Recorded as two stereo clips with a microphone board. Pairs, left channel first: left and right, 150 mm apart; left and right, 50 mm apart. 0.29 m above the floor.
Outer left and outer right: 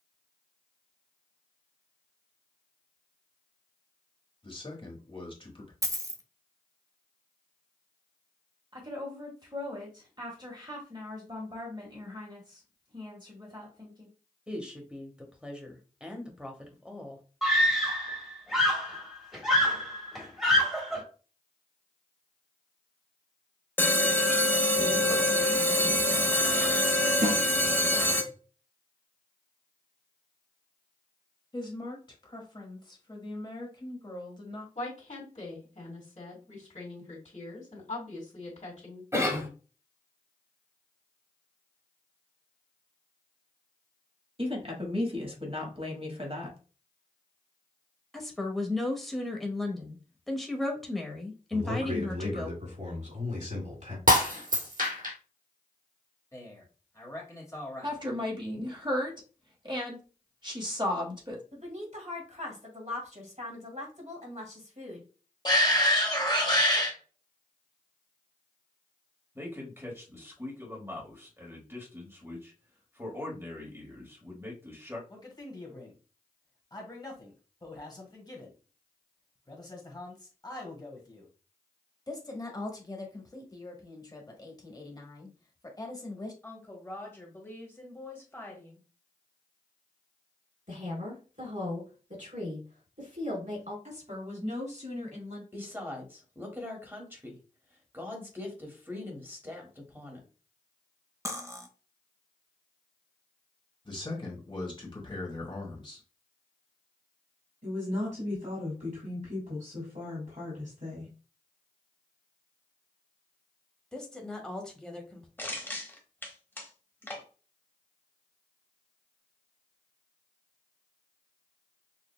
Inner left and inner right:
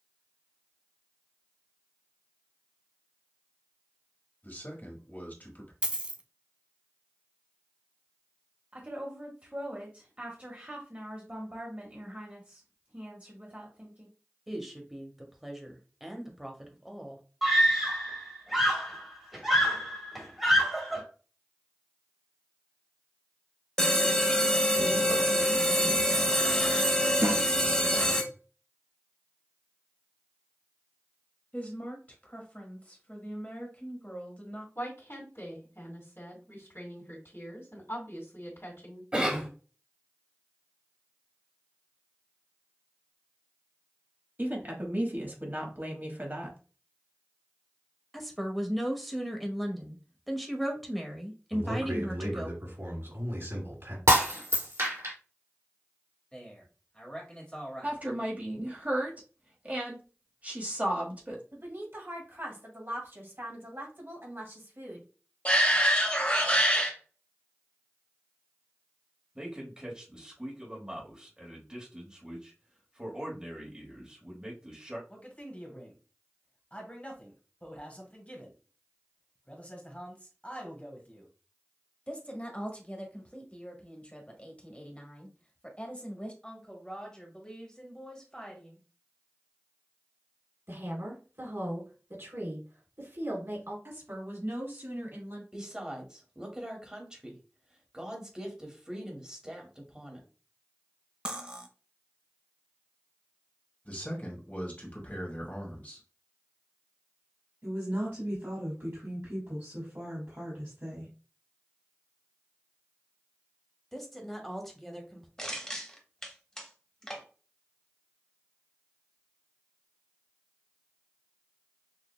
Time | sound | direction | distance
4.4 | a man speaking | 35° left (ahead or behind) | 1.3 m
5.8 | a dropped coin | 20° right (ahead or behind) | 0.6 m
8.7 | a woman speaking | 30° right (ahead or behind) | 1.1 m
14.5 | a woman speaking | 5° right (ahead or behind) | 1.0 m
17.4 | a scream | 5° right (ahead or behind) | 1.7 m
23.8 | an alarm | 15° left (ahead or behind) | 0.7 m
27.2 | a snare drum | 55° right (ahead or behind) | 3 m
31.5 | a woman speaking | 30° left (ahead or behind) | 1.3 m
34.8 | a woman speaking | 55° left (ahead or behind) | 2 m
39.1 | a cough | 20° right (ahead or behind) | 1.0 m
44.4 | a woman speaking | 40° right (ahead or behind) | 1.3 m
48.1 | a woman speaking | centre (ahead or behind) | 0.9 m
51.5 | a man speaking | 55° right (ahead or behind) | 3 m
54.1 | breaking glass | 65° right (ahead or behind) | 2.5 m
56.3 | a man speaking | 20° left (ahead or behind) | 1.6 m
57.8 | a woman speaking | 30° right (ahead or behind) | 1.4 m
61.5 | a woman speaking | 50° right (ahead or behind) | 1.8 m
65.5 | a shout | 30° left (ahead or behind) | 1.7 m
69.3 | a man speaking | 15° right (ahead or behind) | 1.4 m
75.1 | a man speaking | 30° left (ahead or behind) | 1.5 m
82.1 | a woman speaking | 25° left (ahead or behind) | 1.0 m
86.4 | a woman speaking | 15° left (ahead or behind) | 1.6 m
90.7 | a woman speaking | 55° right (ahead or behind) | 2.5 m
93.8 | a woman speaking | 50° right (ahead or behind) | 1.9 m
95.5 | a woman speaking | 15° right (ahead or behind) | 1.3 m
101.2 | cutlery clinking | 20° right (ahead or behind) | 0.7 m
103.8 | a man speaking | 35° left (ahead or behind) | 1.8 m
107.6 | a woman speaking | 55° right (ahead or behind) | 1.7 m
113.9 | a woman speaking | 5° left (ahead or behind) | 1.1 m
115.4 | crushing | 15° left (ahead or behind) | 1.1 m